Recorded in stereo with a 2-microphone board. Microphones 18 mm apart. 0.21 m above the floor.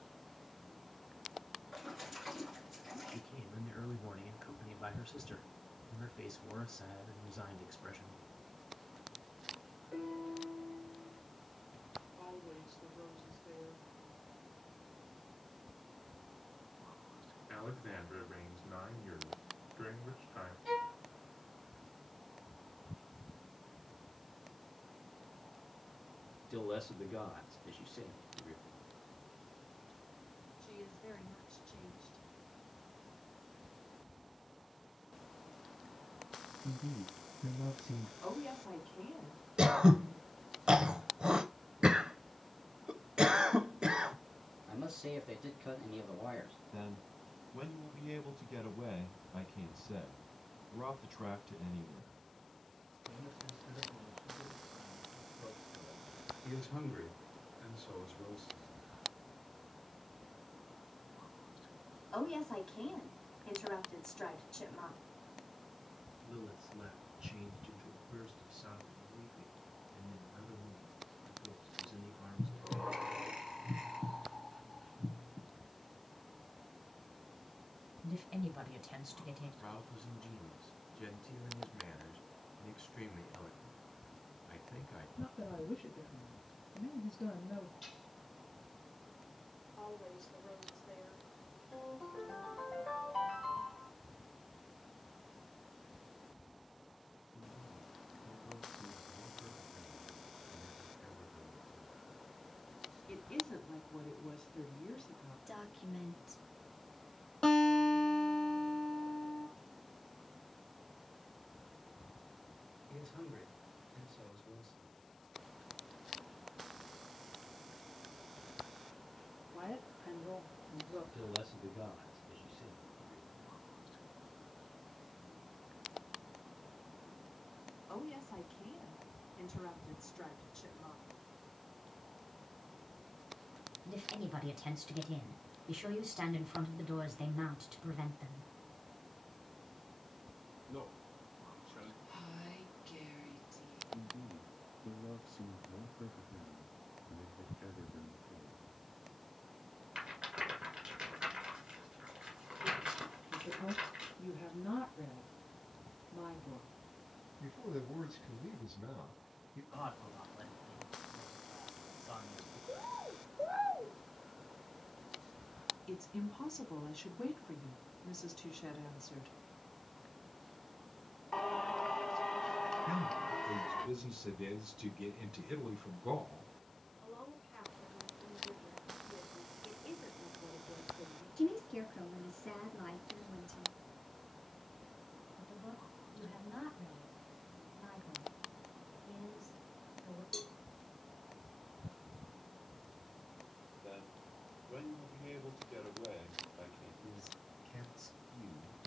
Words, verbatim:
She came in the early morning accompanied by her sister, and her face wore a sad and resigned expression. Always the roses there. Alexandra reigns nine years, during which time still less of the gods, as you say. She is very much changed. Indeed, your love seemed... Oh yes, I can. I must say, if they did cut any of the wires. Then, when you will be able to get away, I can't say. We're off the track to anywhere. The innocent telephonist who did spoke to her. He is hungry, and so is Wilson. Oh yes, I can, interrupted Striped Chipmunk. Lilith's laugh changed into a burst of sobbing and weeping, and in another moment the ghost was in the arms of her. And if anybody attempts to get in... Ralph was ingenious, genteel in his manners, and extremely eloquent. I think I... Not that I wish it, Defiant. The man has done no... Always the roses there. Indeed, her love seemed more her own than it had ever been before. It isn't like what it was thirty years ago. Document. He is hungry, and so is Wilson. Quiet, Pendle, and Brooke. Still less of the gods, as you say, Eureka. Oh yes, I can, interrupted Striped Chipmunk. And if anybody attempts to get in, be sure you stand in front of the doors they mount to prevent them. No, we shall... Hi, Garrity. Indeed, your love seemed more perfect now than it had ever been before. Mister Pope, you have not read my book. Before the words could leave his mouth, he... God will not let it be, broke at last from Sonia's voice. It's impossible I should wait for you, Missus Touchette answered. As business it is to get into Italy from Gaul. Along the path that runs from the river into Piedras, it isn't like what it was thirty years. Jimmy Scarecrow led a sad life that winter. But the book you have not read, my book, is the way. Then, when you will be able to get away, I can't... Is Cat's feud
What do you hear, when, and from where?
1.7 s a splash: 5° right (ahead or behind), 3 m
3.1 s a man speaking: 15° left (ahead or behind), 1.1 m
9.9 s a piano: 40° right (ahead or behind), 2.5 m
12.2 s a woman speaking: 5° left (ahead or behind), 3.5 m
17.5 s a man speaking: 10° left (ahead or behind), 3 m
20.6 s a violin: 25° right (ahead or behind), 3.5 m
26.5 s a man speaking: 15° left (ahead or behind), 1.8 m
30.6 s a woman speaking: 40° left (ahead or behind), 1.2 m
36.6 s a man speaking: 40° right (ahead or behind), 1.8 m
38.2 s a woman speaking: 25° left (ahead or behind), 2.5 m
39.6 s throat clearing: 55° right (ahead or behind), 0.5 m
44.7 s a man speaking: 25° right (ahead or behind), 2 m
46.7 s a man speaking: 25° right (ahead or behind), 1.2 m
53.0 s a man speaking: 50° right (ahead or behind), 2.5 m
56.4 s a man speaking: 25° left (ahead or behind), 3 m
62.1 s a woman speaking: 25° left (ahead or behind), 1.3 m
66.2 s a man speaking: 50° right (ahead or behind), 2.5 m
72.4 s breathing: 65° right (ahead or behind), 2 m
78.0 s a woman speaking: 20° right (ahead or behind), 1.0 m
79.6 s a man speaking: 45° left (ahead or behind), 1.6 m
85.2 s a woman speaking: 35° left (ahead or behind), 3 m
87.8 s dishes clattering: 5° right (ahead or behind), 3.5 m
89.8 s a woman speaking: 25° left (ahead or behind), 3 m
91.7 s a ringtone: 20° right (ahead or behind), 4 m
97.3 s a man speaking: 25° left (ahead or behind), 2 m
103.1 s a woman speaking: 45° left (ahead or behind), 1.7 m
105.5 s a woman speaking: 5° right (ahead or behind), 1.0 m
107.4 s a guitar: 45° left (ahead or behind), 1.3 m
112.9 s a man speaking: 20° left (ahead or behind), 3 m
119.5 s a woman speaking: centre (ahead or behind), 3 m
121.1 s a man speaking: 30° right (ahead or behind), 1.3 m
127.9 s a woman speaking: 25° left (ahead or behind), 1.4 m
133.8 s a woman speaking: 35° right (ahead or behind), 1.5 m
140.7 s a man speaking: 40° right (ahead or behind), 2.5 m
142.0 s a woman speaking: centre (ahead or behind), 3 m
143.9 s a man speaking: centre (ahead or behind), 3 m
149.9 s a rattle: 55° right (ahead or behind), 1.9 m
153.3 s a woman speaking: 35° left (ahead or behind), 3 m
157.4 s a man speaking: 30° right (ahead or behind), 1.7 m
159.7 s a man speaking: 5° left (ahead or behind), 1.3 m
162.7 s a bird: 25° right (ahead or behind), 0.6 m
165.9 s a woman speaking: 20° left (ahead or behind), 1.3 m
171.3 s singing: 30° left (ahead or behind), 0.7 m
172.9 s a man speaking: 40° right (ahead or behind), 1.9 m
177.0 s a woman speaking: 15° left (ahead or behind), 3 m
179.6 s a woman speaking: 10° left (ahead or behind), 3 m
181.4 s a woman speaking: 30° left (ahead or behind), 3.5 m
185.4 s a woman speaking: 5° left (ahead or behind), 1.2 m
190.3 s a cowbell: 20° left (ahead or behind), 0.6 m
193.8 s a man speaking: 15° right (ahead or behind), 3.5 m
197.0 s a man speaking: 5° left (ahead or behind), 3.5 m